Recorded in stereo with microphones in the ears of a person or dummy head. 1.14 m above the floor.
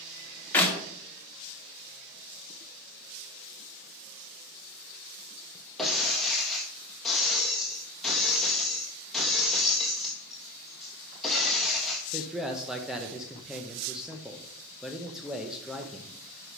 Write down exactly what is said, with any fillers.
His dress, like that of his companions, was simple, but in its way striking.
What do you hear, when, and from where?
0.5 s a clap: 15° left (ahead or behind), 1.8 m
5.8 s breaking glass: centre (ahead or behind), 3 m
12.1 s a man speaking: 5° right (ahead or behind), 0.8 m